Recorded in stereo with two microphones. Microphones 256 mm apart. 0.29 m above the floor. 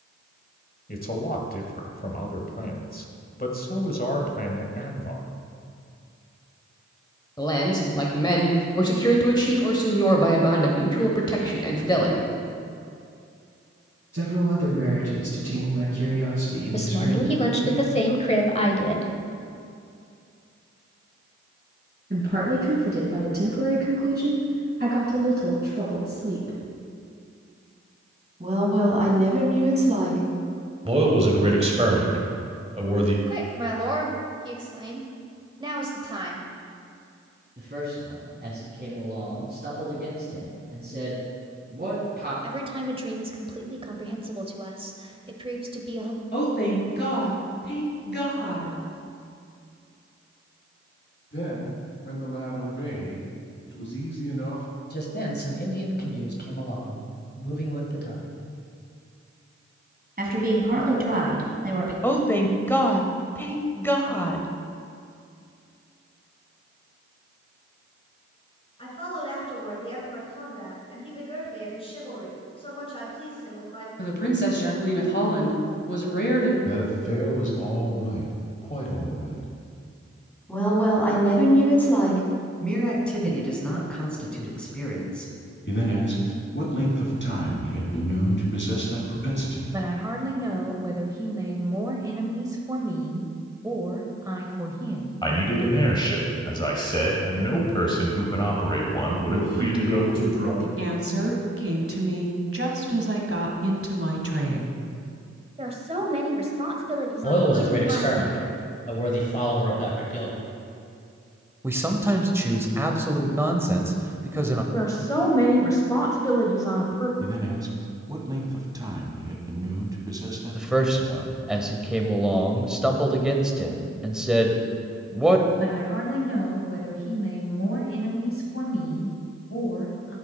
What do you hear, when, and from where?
0.9 s a man speaking: 35° left (ahead or behind), 1.2 m
7.4 s a man speaking: 15° left (ahead or behind), 1.0 m
14.1 s a man speaking: 65° right (ahead or behind), 2.5 m
16.7 s a woman speaking: 25° left (ahead or behind), 1.1 m
22.1 s a woman speaking: 40° right (ahead or behind), 3.5 m
28.4 s a woman speaking: 25° right (ahead or behind), 2.0 m
30.9 s a man speaking: 25° right (ahead or behind), 1.4 m
33.3 s a woman speaking: 20° right (ahead or behind), 1.1 m
37.6 s a man speaking: 40° right (ahead or behind), 2 m
42.4 s a woman speaking: 20° right (ahead or behind), 0.9 m
46.3 s a woman speaking: 40° left (ahead or behind), 3.5 m
51.3 s a man speaking: 45° left (ahead or behind), 3.5 m
54.9 s a man speaking: 40° left (ahead or behind), 1.7 m
60.2 s a woman speaking: 35° right (ahead or behind), 1.9 m
62.0 s a woman speaking: 10° left (ahead or behind), 0.9 m
68.8 s a woman speaking: 20° left (ahead or behind), 2.5 m
74.0 s a woman speaking: 40° left (ahead or behind), 1.7 m
76.7 s a man speaking: 30° left (ahead or behind), 1.4 m
80.5 s a woman speaking: 5° left (ahead or behind), 2.5 m
82.6 s a man speaking: 5° left (ahead or behind), 2.5 m
85.7 s a man speaking: 45° left (ahead or behind), 3 m
89.7 s a woman speaking: 15° right (ahead or behind), 0.9 m
95.2 s a man speaking: 15° left (ahead or behind), 1.2 m
99.3 s a man speaking: 45° right (ahead or behind), 2.5 m
100.6 s a woman speaking: 55° right (ahead or behind), 1.5 m
105.6 s a woman speaking: 25° right (ahead or behind), 1.1 m
107.2 s a man speaking: 30° left (ahead or behind), 1.1 m
111.6 s a man speaking: 10° right (ahead or behind), 0.9 m
114.7 s a woman speaking: 15° left (ahead or behind), 1.6 m
117.2 s a man speaking: 15° right (ahead or behind), 1.5 m
120.5 s a man speaking: 5° right (ahead or behind), 0.9 m
125.6 s a woman speaking: 55° left (ahead or behind), 1.4 m